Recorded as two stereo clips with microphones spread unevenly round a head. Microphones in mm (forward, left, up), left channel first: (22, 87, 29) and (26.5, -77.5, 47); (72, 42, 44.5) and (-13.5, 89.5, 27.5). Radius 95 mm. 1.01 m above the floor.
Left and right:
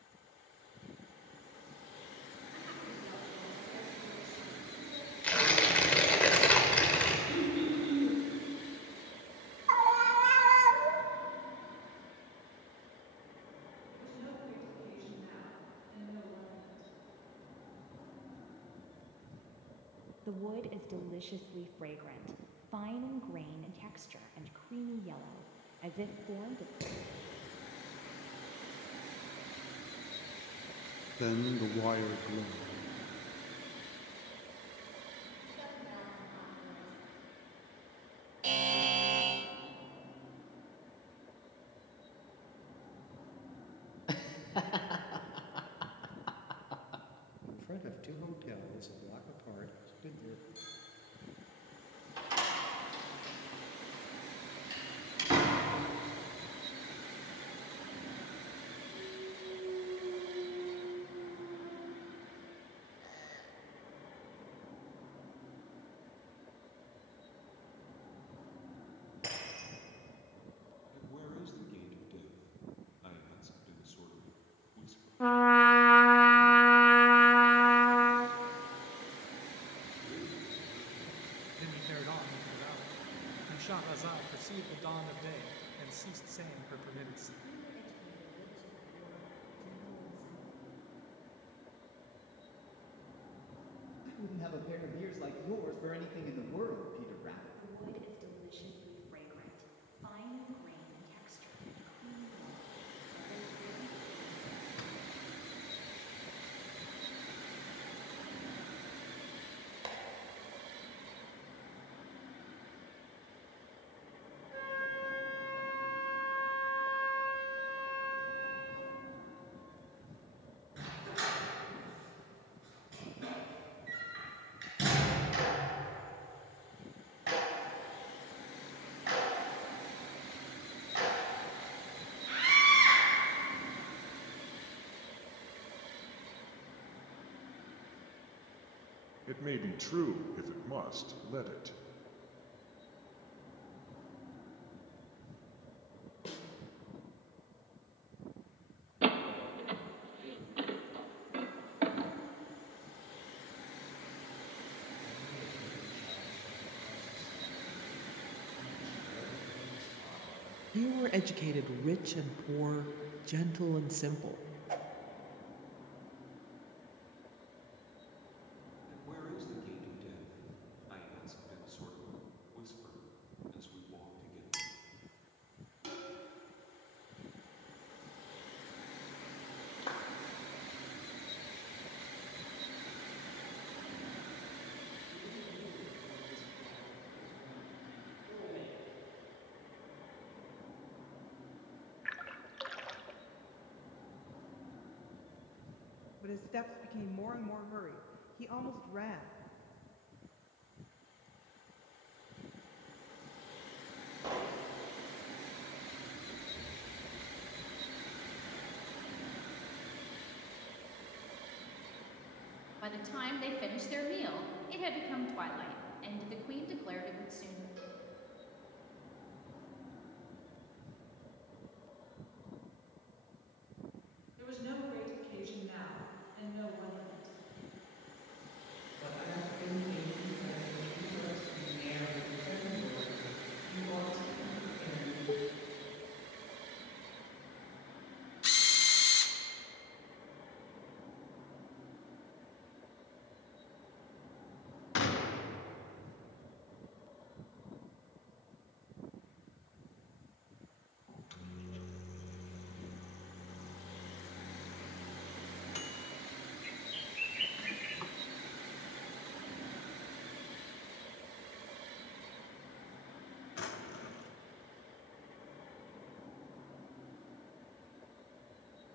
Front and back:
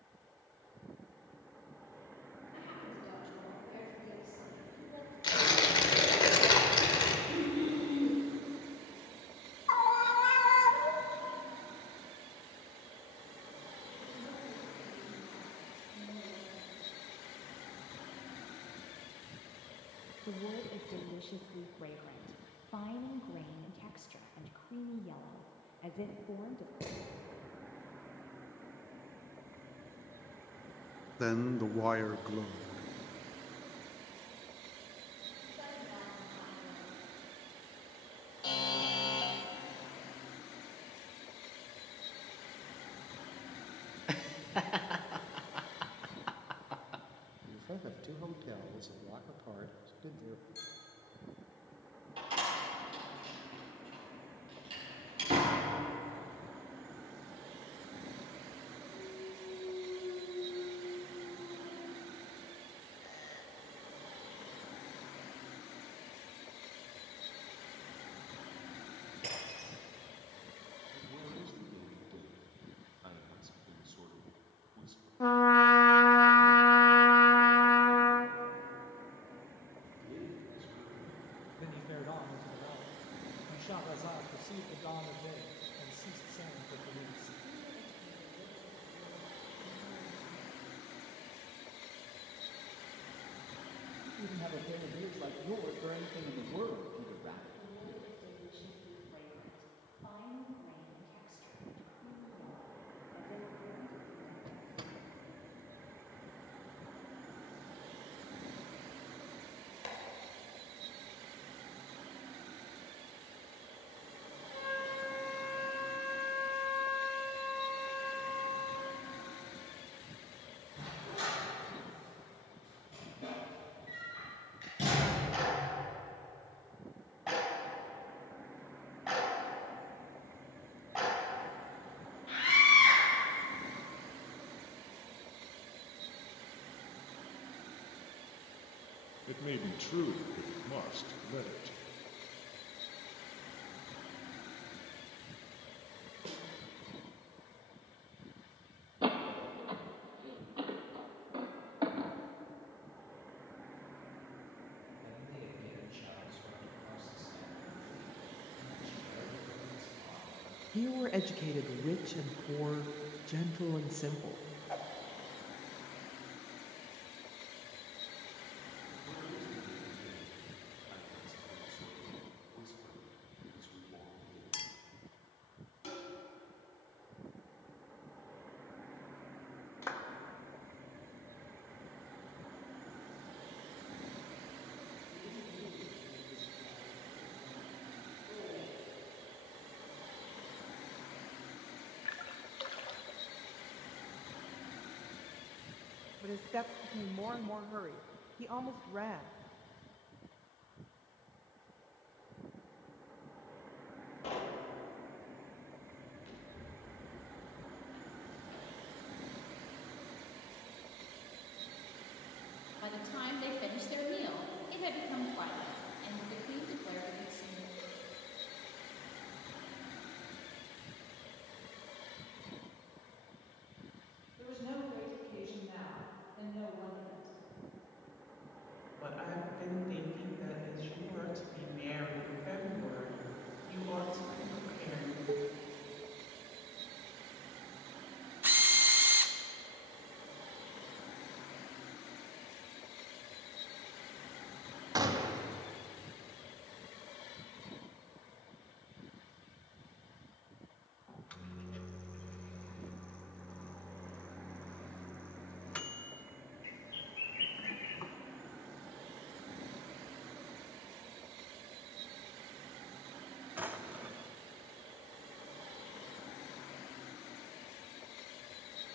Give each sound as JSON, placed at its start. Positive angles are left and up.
{"t": 2.5, "sound": "a woman speaking", "azimuth_deg": -80, "distance_m": 4.0}
{"t": 5.2, "sound": "tearing paper", "azimuth_deg": 5, "distance_m": 1.6}
{"t": 7.3, "sound": "throat clearing", "azimuth_deg": -110, "distance_m": 4.5}
{"t": 9.7, "sound": "a scream", "azimuth_deg": -45, "distance_m": 0.9}
{"t": 13.9, "sound": "a woman speaking", "azimuth_deg": -100, "distance_m": 4.5}
{"t": 20.3, "sound": "a woman speaking", "azimuth_deg": -45, "distance_m": 0.6}
{"t": 26.8, "sound": "hammering", "azimuth_deg": -105, "distance_m": 5.5}
{"t": 31.2, "sound": "a man speaking", "azimuth_deg": 70, "distance_m": 0.6}
{"t": 35.4, "sound": "a woman speaking", "azimuth_deg": -140, "distance_m": 4.5}
{"t": 38.4, "sound": "a buzzer", "azimuth_deg": -70, "distance_m": 0.9}
{"t": 44.1, "sound": "laughter", "azimuth_deg": 90, "distance_m": 0.8}
{"t": 47.5, "sound": "a man speaking", "azimuth_deg": 120, "distance_m": 1.1}
{"t": 50.5, "sound": "a clink", "azimuth_deg": 30, "distance_m": 6.5}
{"t": 52.2, "sound": "a door slam", "azimuth_deg": -155, "distance_m": 2.5}
{"t": 58.9, "sound": "a clunk", "azimuth_deg": -55, "distance_m": 0.6}
{"t": 63.0, "sound": "a squeak", "azimuth_deg": 25, "distance_m": 0.9}
{"t": 69.2, "sound": "breaking glass", "azimuth_deg": -160, "distance_m": 3.0}
{"t": 70.9, "sound": "a man speaking", "azimuth_deg": 135, "distance_m": 1.5}
{"t": 75.2, "sound": "a trumpet", "azimuth_deg": 5, "distance_m": 0.5}
{"t": 79.8, "sound": "a man speaking", "azimuth_deg": -165, "distance_m": 3.0}
{"t": 81.6, "sound": "a man speaking", "azimuth_deg": -80, "distance_m": 0.8}
{"t": 87.4, "sound": "a woman speaking", "azimuth_deg": 135, "distance_m": 1.9}
{"t": 94.0, "sound": "a man speaking", "azimuth_deg": 135, "distance_m": 0.9}
{"t": 97.6, "sound": "a woman speaking", "azimuth_deg": -85, "distance_m": 2.5}
{"t": 104.5, "sound": "a drawer", "azimuth_deg": 120, "distance_m": 1.3}
{"t": 109.8, "sound": "tapping", "azimuth_deg": -30, "distance_m": 2.5}
{"t": 114.5, "sound": "a flute", "azimuth_deg": -20, "distance_m": 6.0}
{"t": 120.8, "sound": "a dog barking", "azimuth_deg": -80, "distance_m": 5.0}
{"t": 125.3, "sound": "a clap", "azimuth_deg": -120, "distance_m": 6.0}
{"t": 132.3, "sound": "a scream", "azimuth_deg": -75, "distance_m": 2.0}
{"t": 139.3, "sound": "a man speaking", "azimuth_deg": -20, "distance_m": 0.8}
{"t": 146.2, "sound": "a snare drum", "azimuth_deg": 150, "distance_m": 1.2}
{"t": 149.0, "sound": "a door slam", "azimuth_deg": -145, "distance_m": 0.6}
{"t": 155.0, "sound": "a man speaking", "azimuth_deg": -155, "distance_m": 3.5}
{"t": 160.7, "sound": "a woman speaking", "azimuth_deg": -120, "distance_m": 0.6}
{"t": 164.7, "sound": "a whoosh", "azimuth_deg": -115, "distance_m": 0.8}
{"t": 168.9, "sound": "a man speaking", "azimuth_deg": 5, "distance_m": 3.5}
{"t": 174.5, "sound": "a clink", "azimuth_deg": 0, "distance_m": 0.5}
{"t": 175.8, "sound": "tapping", "azimuth_deg": -40, "distance_m": 3.5}
{"t": 179.8, "sound": "a clap", "azimuth_deg": 40, "distance_m": 1.7}
{"t": 185.1, "sound": "a man speaking", "azimuth_deg": -120, "distance_m": 4.5}
{"t": 192.1, "sound": "a splash", "azimuth_deg": 5, "distance_m": 0.7}
{"t": 196.2, "sound": "a woman speaking", "azimuth_deg": 90, "distance_m": 0.5}
{"t": 204.2, "sound": "knocking", "azimuth_deg": -20, "distance_m": 1.8}
{"t": 206.0, "sound": "running footsteps", "azimuth_deg": -30, "distance_m": 6.5}
{"t": 212.8, "sound": "a woman speaking", "azimuth_deg": 5, "distance_m": 1.9}
{"t": 217.8, "sound": "a cowbell", "azimuth_deg": -90, "distance_m": 4.0}
{"t": 224.4, "sound": "a woman speaking", "azimuth_deg": -100, "distance_m": 5.0}
{"t": 229.0, "sound": "a woman speaking", "azimuth_deg": 40, "distance_m": 5.5}
{"t": 235.3, "sound": "dishes clattering", "azimuth_deg": 150, "distance_m": 0.8}
{"t": 238.4, "sound": "a drill", "azimuth_deg": 80, "distance_m": 0.9}
{"t": 244.9, "sound": "a gunshot", "azimuth_deg": 100, "distance_m": 1.1}
{"t": 251.1, "sound": "a microwave", "azimuth_deg": 50, "distance_m": 1.0}
{"t": 256.6, "sound": "a bird", "azimuth_deg": -5, "distance_m": 0.5}
{"t": 263.6, "sound": "a drawer", "azimuth_deg": 75, "distance_m": 0.7}